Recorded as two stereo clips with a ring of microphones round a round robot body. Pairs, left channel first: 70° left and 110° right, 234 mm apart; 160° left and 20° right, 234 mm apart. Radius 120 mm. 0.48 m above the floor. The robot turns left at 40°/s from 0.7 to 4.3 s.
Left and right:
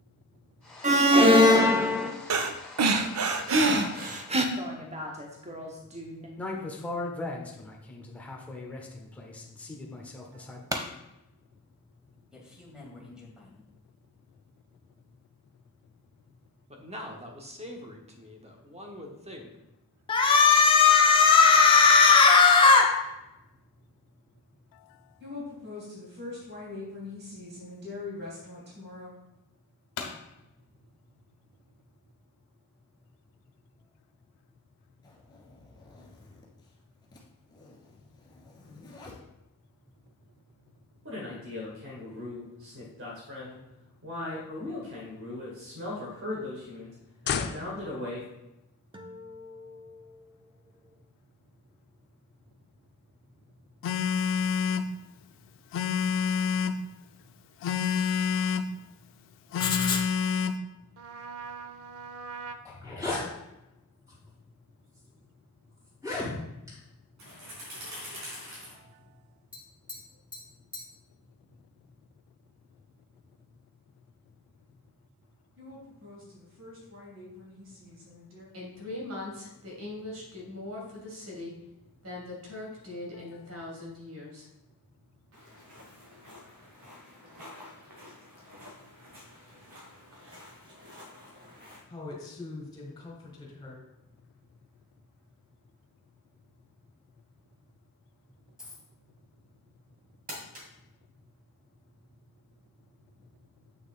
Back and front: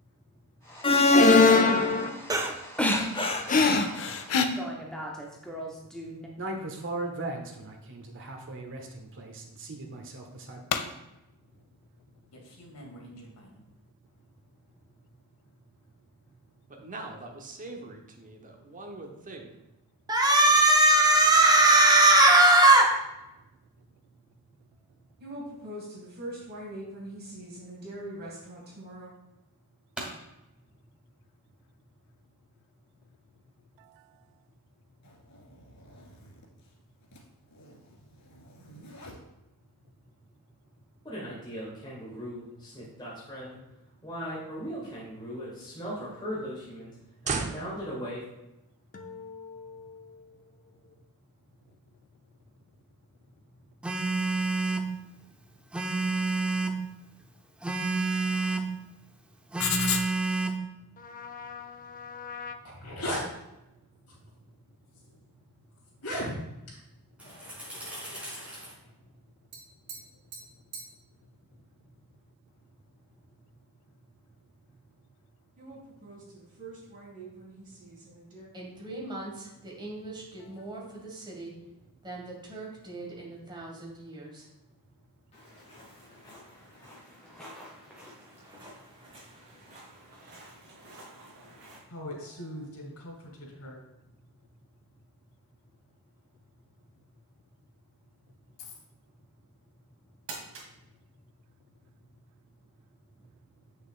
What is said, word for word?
Going about as girls do. Night was far advanced when I came to the halfway resting place and seated myself beside... Yet few men were injured by them. But now that was savory to me that one would think... You will propose to the first white apron he sees in a dairy restaurant tomorrow. What an ideal kangaroo, sniffed Dot's friend. Why, a real kangaroo would have smelt or heard those humans and bounded away. First white apron he sees in a dairy. In three months, the English did more for the city than the Turk did in a thousand years. How it soothed and comforted her.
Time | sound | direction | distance
0.8 | an alarm | 150° right | 0.7 m
2.3 | breathing | 95° right | 0.6 m
4.5 | a woman speaking | 115° right | 0.9 m
6.4 | a man speaking | 15° right | 1.4 m
10.7 | a pop | 170° left | 0.6 m
12.3 | a man speaking | 160° left | 2.5 m
16.7 | a man speaking | 60° right | 1.2 m
20.1 | a shout | 30° left | 1.2 m
25.2 | a woman speaking | 70° right | 3 m
30.0 | a pop | 65° left | 1.7 m
35.0 | a zipper | 140° left | 1.8 m
41.0 | a man speaking | 135° right | 2 m
47.3 | a door slam | 30° left | 0.6 m
48.9 | a guitar | 170° right | 0.8 m
53.8 | a phone buzzing | 60° left | 0.5 m
59.6 | writing | 140° left | 0.8 m
61.0 | a trumpet | 145° right | 0.5 m
62.6 | a zipper | 170° left | 3 m
67.2 | a bird | 105° right | 4 m
69.5 | tapping | 30° right | 2.5 m
75.6 | a woman speaking | 80° right | 4 m
78.5 | a woman speaking | 95° right | 2.5 m
85.3 | footsteps | 135° right | 3.5 m
91.9 | a woman speaking | 140° left | 3 m
98.6 | a dropped coin | 160° left | 1.5 m
100.3 | crumpling | 60° right | 2 m